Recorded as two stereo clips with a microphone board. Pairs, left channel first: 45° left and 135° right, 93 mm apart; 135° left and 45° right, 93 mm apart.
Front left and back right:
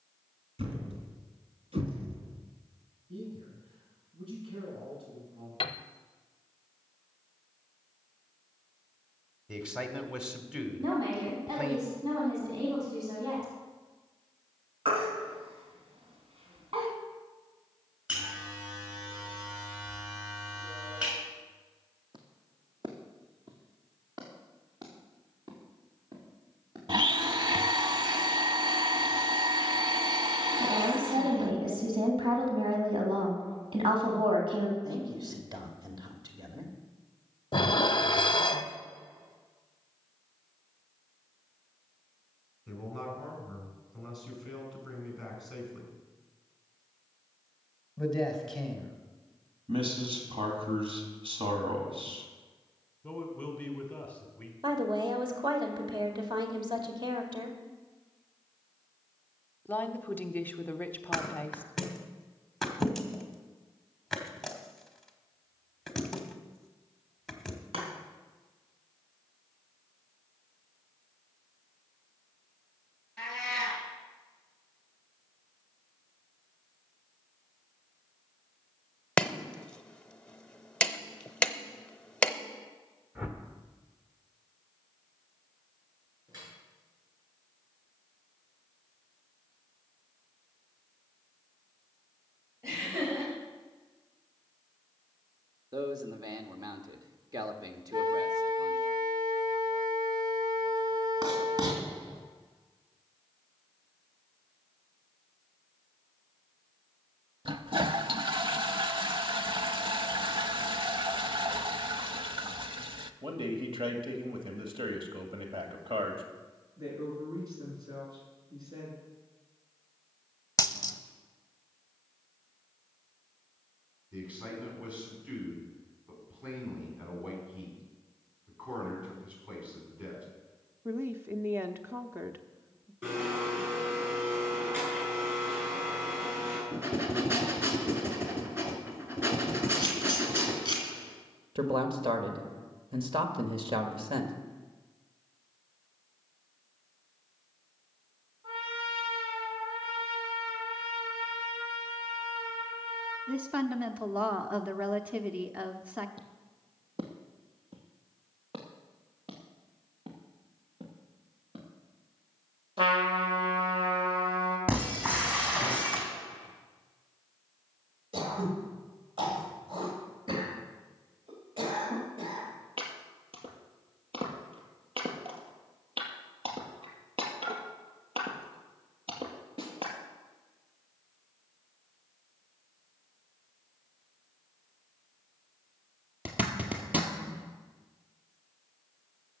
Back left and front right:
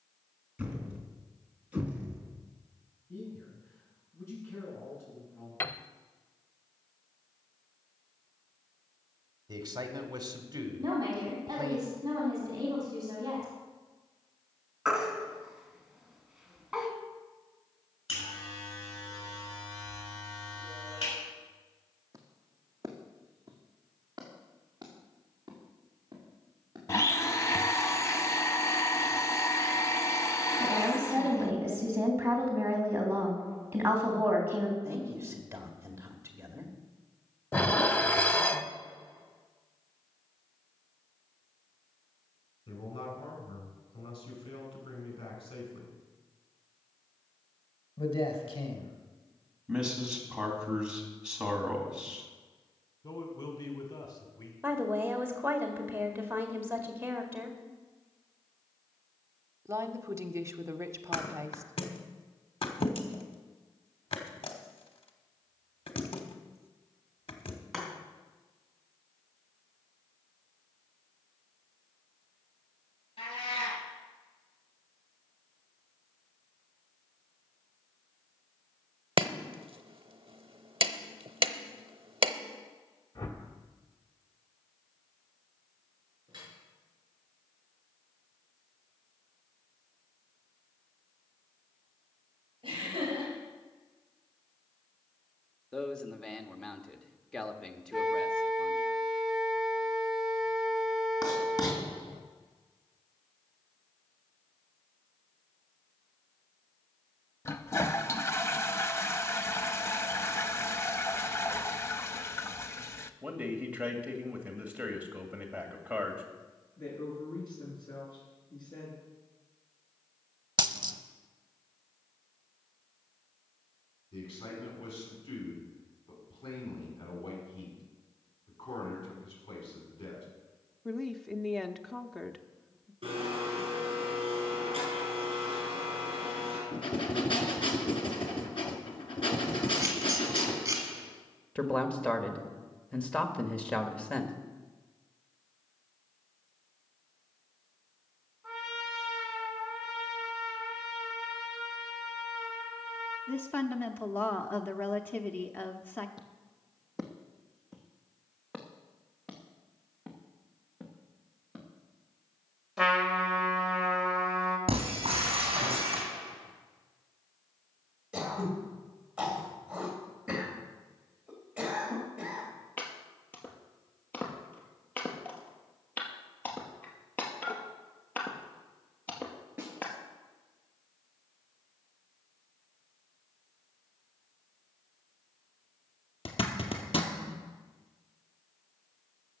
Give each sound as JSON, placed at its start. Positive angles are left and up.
{"t": 0.6, "sound": "a thud", "azimuth_deg": -120, "distance_m": 2.5}
{"t": 3.1, "sound": "a man speaking", "azimuth_deg": -160, "distance_m": 5.5}
{"t": 5.6, "sound": "a piano", "azimuth_deg": 70, "distance_m": 0.5}
{"t": 9.5, "sound": "a man speaking", "azimuth_deg": -55, "distance_m": 1.6}
{"t": 10.8, "sound": "a woman speaking", "azimuth_deg": -95, "distance_m": 3.5}
{"t": 14.8, "sound": "a baby crying", "azimuth_deg": -130, "distance_m": 2.5}
{"t": 18.1, "sound": "a buzzer", "azimuth_deg": 150, "distance_m": 6.5}
{"t": 22.1, "sound": "footsteps", "azimuth_deg": -100, "distance_m": 1.8}
{"t": 26.9, "sound": "a blender", "azimuth_deg": -170, "distance_m": 0.8}
{"t": 30.6, "sound": "a woman speaking", "azimuth_deg": -110, "distance_m": 3.0}
{"t": 34.8, "sound": "a man speaking", "azimuth_deg": -105, "distance_m": 2.0}
{"t": 37.5, "sound": "dishes clattering", "azimuth_deg": 70, "distance_m": 0.6}
{"t": 42.7, "sound": "a man speaking", "azimuth_deg": 135, "distance_m": 4.5}
{"t": 48.0, "sound": "a man speaking", "azimuth_deg": 130, "distance_m": 2.5}
{"t": 49.7, "sound": "a man speaking", "azimuth_deg": -125, "distance_m": 2.5}
{"t": 53.0, "sound": "a man speaking", "azimuth_deg": 115, "distance_m": 1.8}
{"t": 54.6, "sound": "a woman speaking", "azimuth_deg": -110, "distance_m": 1.9}
{"t": 59.6, "sound": "a woman speaking", "azimuth_deg": -10, "distance_m": 0.8}
{"t": 61.1, "sound": "a thud", "azimuth_deg": 130, "distance_m": 1.4}
{"t": 67.7, "sound": "chopping", "azimuth_deg": -135, "distance_m": 3.5}
{"t": 73.2, "sound": "a cat meowing", "azimuth_deg": 130, "distance_m": 5.5}
{"t": 79.2, "sound": "chopping", "azimuth_deg": -35, "distance_m": 0.8}
{"t": 83.2, "sound": "a whoosh", "azimuth_deg": 150, "distance_m": 1.7}
{"t": 86.3, "sound": "dripping", "azimuth_deg": -90, "distance_m": 6.5}
{"t": 92.6, "sound": "laughter", "azimuth_deg": -75, "distance_m": 7.5}
{"t": 95.7, "sound": "a man speaking", "azimuth_deg": -150, "distance_m": 1.1}
{"t": 97.9, "sound": "a flute", "azimuth_deg": -130, "distance_m": 0.9}
{"t": 101.2, "sound": "writing", "azimuth_deg": 180, "distance_m": 3.0}
{"t": 107.5, "sound": "a toilet flushing", "azimuth_deg": -165, "distance_m": 0.6}
{"t": 113.2, "sound": "a man speaking", "azimuth_deg": -120, "distance_m": 1.9}
{"t": 116.8, "sound": "a woman speaking", "azimuth_deg": 175, "distance_m": 5.0}
{"t": 120.6, "sound": "a dropped coin", "azimuth_deg": -5, "distance_m": 0.6}
{"t": 124.1, "sound": "a man speaking", "azimuth_deg": 150, "distance_m": 5.0}
{"t": 130.8, "sound": "a woman speaking", "azimuth_deg": -145, "distance_m": 0.7}
{"t": 133.0, "sound": "a blender", "azimuth_deg": -65, "distance_m": 5.5}
{"t": 136.7, "sound": "breathing", "azimuth_deg": 160, "distance_m": 2.5}
{"t": 139.8, "sound": "a camera shutter", "azimuth_deg": -105, "distance_m": 2.5}
{"t": 141.6, "sound": "a man speaking", "azimuth_deg": -150, "distance_m": 1.4}
{"t": 148.4, "sound": "a trumpet", "azimuth_deg": -130, "distance_m": 3.5}
{"t": 153.3, "sound": "a woman speaking", "azimuth_deg": 170, "distance_m": 0.7}
{"t": 156.2, "sound": "footsteps", "azimuth_deg": -130, "distance_m": 1.1}
{"t": 162.8, "sound": "a trumpet", "azimuth_deg": -130, "distance_m": 2.5}
{"t": 164.7, "sound": "breaking glass", "azimuth_deg": -65, "distance_m": 3.5}
{"t": 168.1, "sound": "throat clearing", "azimuth_deg": -120, "distance_m": 3.0}
{"t": 172.8, "sound": "chopping", "azimuth_deg": -155, "distance_m": 2.0}
{"t": 179.6, "sound": "a snare drum", "azimuth_deg": -115, "distance_m": 3.5}
{"t": 186.2, "sound": "a zipper", "azimuth_deg": 155, "distance_m": 2.0}